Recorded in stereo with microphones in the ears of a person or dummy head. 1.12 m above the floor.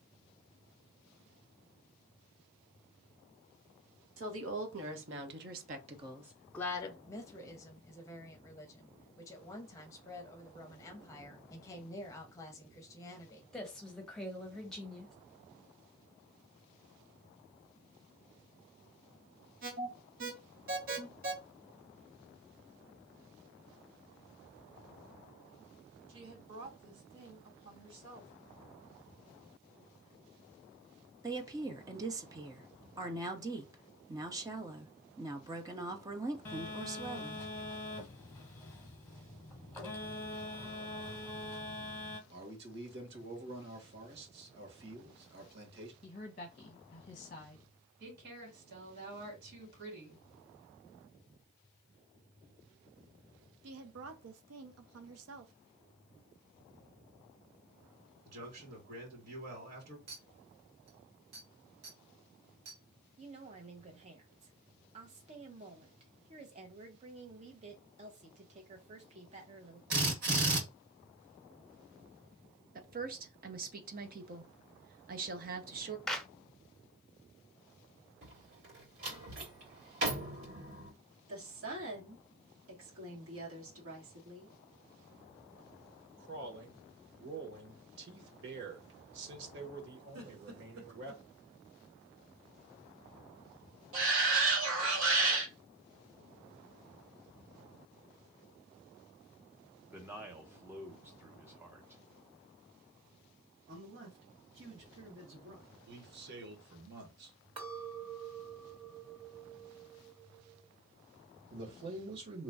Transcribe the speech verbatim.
So the old nurse mounted her spectacles, glad of Mithraism is a variant religion, which at one time spread over the Roman Empire and came near outclassing Christianity. This was the cradle of her genius. She had brought this thing upon herself. They appear and disappear, are now deep, now shallow, now broken off or lengthened or swollen. Are we to leave them to overrun our forests, our fields, our plantations? He heard Becky at his side. Take care, Estelle, thou art too pretty. She had brought this thing upon herself. The junction of Grant and Buell after... You know I'm in good hands. I'll stay a moment. Here is Edward bringing wee bit Elsie to take her first peep at her little... But first, I must speak to my people. I shall have to short... The sun! Exclaimed the others derisively. Crawling, rolling, teeth bare, since they were the only remaining weapon. The Nile flows through his heart. On the left, huge pyramids of rock. We've sailed for months. The flame was removed.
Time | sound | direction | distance
4.2 | a woman speaking | 70° right (ahead or behind) | 1.5 m
7.1 | a woman speaking | 15° left (ahead or behind) | 0.8 m
13.5 | a woman speaking | centre (ahead or behind) | 1.2 m
19.6 | an alarm | 50° right (ahead or behind) | 1.2 m
26.1 | a woman speaking | 70° right (ahead or behind) | 2.5 m
31.2 | a woman speaking | 20° right (ahead or behind) | 0.5 m
36.5 | a phone buzzing | 15° left (ahead or behind) | 1.1 m
42.3 | a man speaking | 65° right (ahead or behind) | 1.7 m
46.0 | a woman speaking | 35° left (ahead or behind) | 0.7 m
48.0 | a woman speaking | 65° right (ahead or behind) | 2 m
53.6 | a woman speaking | 75° right (ahead or behind) | 0.5 m
58.2 | a man speaking | 60° right (ahead or behind) | 2 m
60.1 | a clink | 65° right (ahead or behind) | 1.6 m
63.2 | a woman speaking | 35° right (ahead or behind) | 0.7 m
69.9 | a drill | 65° right (ahead or behind) | 1.7 m
72.8 | a woman speaking | 45° right (ahead or behind) | 0.7 m
76.1 | a clap | centre (ahead or behind) | 0.6 m
78.2 | a door slam | 80° right | 1.9 m
81.3 | a woman speaking | 70° right (ahead or behind) | 1.9 m
86.2 | a man speaking | 70° right (ahead or behind) | 1.5 m
90.1 | a giggle | 75° right (ahead or behind) | 2.0 m
93.9 | a shout | 70° right (ahead or behind) | 1.6 m
99.9 | a man speaking | 15° right (ahead or behind) | 0.8 m
103.7 | a man speaking | 60° right (ahead or behind) | 1.4 m
105.9 | a man speaking | 60° right (ahead or behind) | 1.3 m
107.6 | a clink | 85° right | 2 m
111.5 | a man speaking | 70° right (ahead or behind) | 1.6 m